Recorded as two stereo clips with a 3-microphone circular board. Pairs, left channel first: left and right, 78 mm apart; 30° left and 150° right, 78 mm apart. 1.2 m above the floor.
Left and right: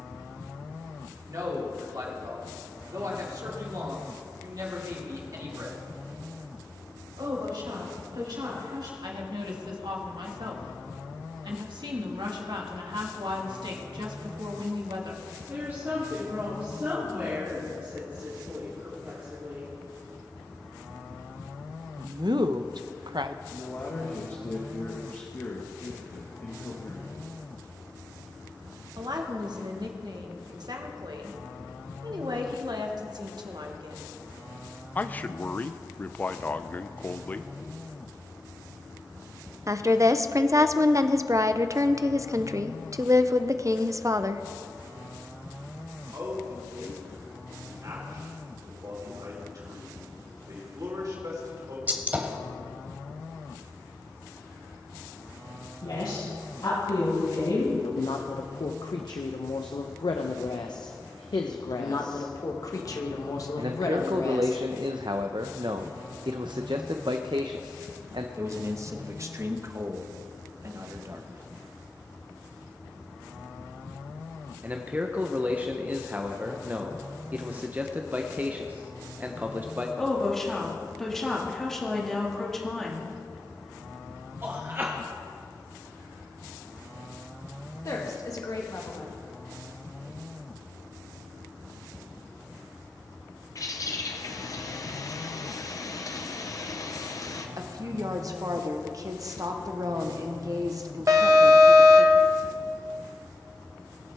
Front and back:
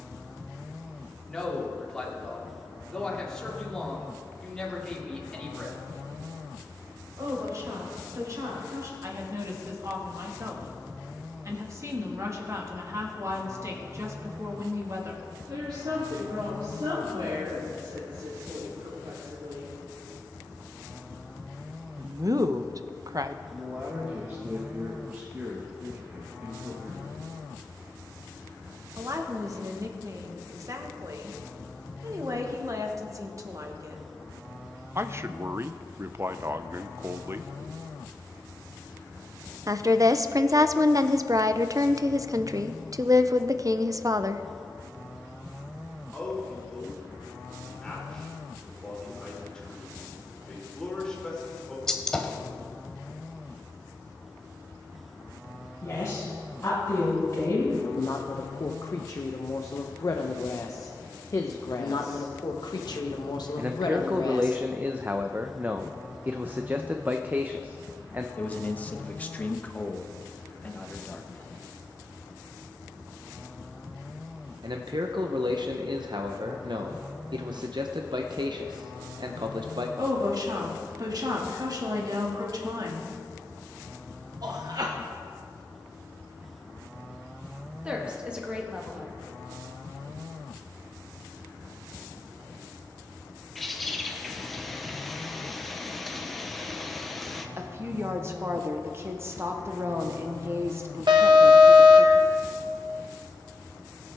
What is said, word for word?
No, replied the dog. Though I have served you long, you never gave me any bread. Oh, Beauchamp, Beauchamp, I have noticed this often myself, and have seen them rush about in a half-wild state just before windy weather. There's something wrong somewhere, said Cicely perplexedly. Moved, cried the latter is their obscure figure. Aladdin isn't a nickname, exactly. Anyway, he laughed and seemed to like it. I should worry, replied Ogden coldly. After this, Prince Asmund and his bride returned to his country to live with the king, his father. Oh, ash upon the ivy tree, they flourish best in both. Yes, Hatfield came. Will not let a poor creature eat a morsel of bread on the grass. His grass. Not let a poor creature eat a morsel of bread on the grass. An empirical relation is, however, known. It was suggested by Cassius, and there was an instant of extreme cold and utter darkness. An empirical relation is, however, known. It was suggested by Cassius, and published by... Oh, Beauchamp, Beauchamp, how shall I now approach mine? Thirst is a great leveler. A few yards farther, the kid stopped the roan and gazed intently through the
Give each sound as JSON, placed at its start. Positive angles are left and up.
{"t": 1.3, "sound": "a man speaking", "azimuth_deg": -50, "distance_m": 2.5}
{"t": 7.2, "sound": "a woman speaking", "azimuth_deg": -105, "distance_m": 4.5}
{"t": 9.0, "sound": "a woman speaking", "azimuth_deg": -100, "distance_m": 1.8}
{"t": 15.5, "sound": "a woman speaking", "azimuth_deg": -150, "distance_m": 3.0}
{"t": 22.0, "sound": "a woman speaking", "azimuth_deg": -110, "distance_m": 0.6}
{"t": 23.5, "sound": "a man speaking", "azimuth_deg": 150, "distance_m": 1.3}
{"t": 29.0, "sound": "a woman speaking", "azimuth_deg": -110, "distance_m": 1.4}
{"t": 35.0, "sound": "a man speaking", "azimuth_deg": 160, "distance_m": 0.5}
{"t": 39.7, "sound": "a woman speaking", "azimuth_deg": -125, "distance_m": 0.6}
{"t": 46.1, "sound": "a man speaking", "azimuth_deg": -50, "distance_m": 3.5}
{"t": 51.9, "sound": "a gunshot", "azimuth_deg": -45, "distance_m": 1.1}
{"t": 55.8, "sound": "a woman speaking", "azimuth_deg": 85, "distance_m": 4.5}
{"t": 57.8, "sound": "a woman speaking", "azimuth_deg": 75, "distance_m": 0.8}
{"t": 61.7, "sound": "a woman speaking", "azimuth_deg": 50, "distance_m": 1.3}
{"t": 63.6, "sound": "a man speaking", "azimuth_deg": -85, "distance_m": 0.5}
{"t": 68.4, "sound": "a man speaking", "azimuth_deg": -40, "distance_m": 1.1}
{"t": 74.6, "sound": "a man speaking", "azimuth_deg": -160, "distance_m": 0.7}
{"t": 80.0, "sound": "a woman speaking", "azimuth_deg": 175, "distance_m": 1.9}
{"t": 84.4, "sound": "a man speaking", "azimuth_deg": -145, "distance_m": 1.0}
{"t": 87.8, "sound": "a woman speaking", "azimuth_deg": 135, "distance_m": 1.6}
{"t": 93.5, "sound": "a bird", "azimuth_deg": 115, "distance_m": 0.8}
{"t": 97.6, "sound": "a woman speaking", "azimuth_deg": -105, "distance_m": 0.9}
{"t": 101.1, "sound": "an alarm", "azimuth_deg": -135, "distance_m": 1.2}